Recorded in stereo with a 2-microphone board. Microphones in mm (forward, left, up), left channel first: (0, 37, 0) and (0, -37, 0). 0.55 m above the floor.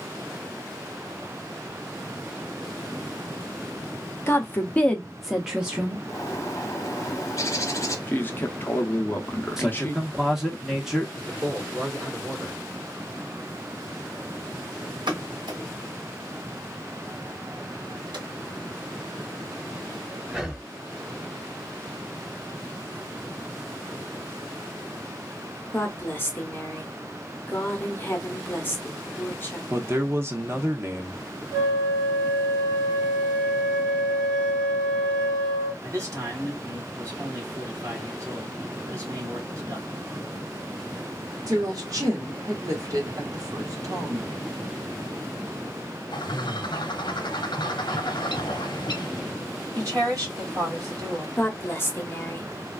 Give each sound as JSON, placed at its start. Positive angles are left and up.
{"t": 4.3, "sound": "a woman speaking", "side_deg": 35, "distance_m": 0.7}
{"t": 6.1, "sound": "a bird", "side_deg": 45, "distance_m": 0.8}
{"t": 8.1, "sound": "a man speaking", "side_deg": 25, "distance_m": 0.6}
{"t": 9.6, "sound": "a man speaking", "side_deg": -5, "distance_m": 1.0}
{"t": 11.2, "sound": "a man speaking", "side_deg": -25, "distance_m": 1.5}
{"t": 15.1, "sound": "a pop", "side_deg": -85, "distance_m": 0.8}
{"t": 20.3, "sound": "breathing", "side_deg": -10, "distance_m": 0.5}
{"t": 25.7, "sound": "a woman speaking", "side_deg": 25, "distance_m": 0.9}
{"t": 29.7, "sound": "a man speaking", "side_deg": -35, "distance_m": 0.7}
{"t": 31.5, "sound": "a flute", "side_deg": -85, "distance_m": 1.7}
{"t": 35.8, "sound": "a man speaking", "side_deg": -45, "distance_m": 1.8}
{"t": 41.5, "sound": "a woman speaking", "side_deg": -50, "distance_m": 1.4}
{"t": 46.1, "sound": "a bird", "side_deg": 80, "distance_m": 0.9}
{"t": 49.8, "sound": "a woman speaking", "side_deg": -45, "distance_m": 1.8}
{"t": 51.4, "sound": "a woman speaking", "side_deg": 30, "distance_m": 0.9}